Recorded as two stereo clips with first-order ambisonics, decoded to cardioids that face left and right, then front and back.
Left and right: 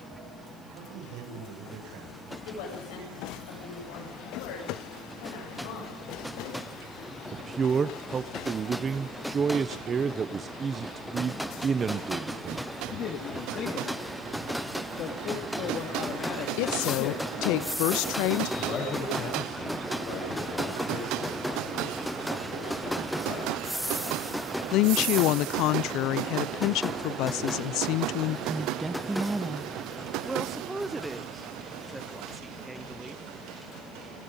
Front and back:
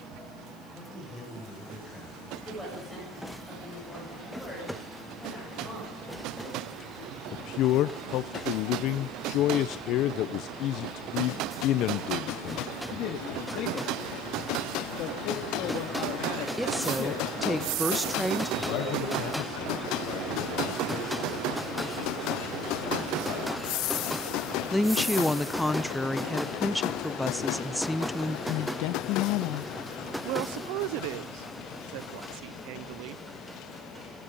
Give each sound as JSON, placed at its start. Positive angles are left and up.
{"t": 0.6, "sound": "a man speaking", "azimuth_deg": -90, "distance_m": 8.0}
{"t": 2.5, "sound": "a woman speaking", "azimuth_deg": 85, "distance_m": 8.5}
{"t": 7.3, "sound": "a man speaking", "azimuth_deg": -25, "distance_m": 0.6}
{"t": 12.9, "sound": "a woman speaking", "azimuth_deg": 40, "distance_m": 2.5}
{"t": 16.6, "sound": "a woman speaking", "azimuth_deg": 95, "distance_m": 1.6}
{"t": 18.6, "sound": "a man speaking", "azimuth_deg": 35, "distance_m": 8.5}
{"t": 24.7, "sound": "a woman speaking", "azimuth_deg": 85, "distance_m": 0.5}
{"t": 28.5, "sound": "a woman speaking", "azimuth_deg": -10, "distance_m": 1.3}
{"t": 30.2, "sound": "a woman speaking", "azimuth_deg": -170, "distance_m": 0.7}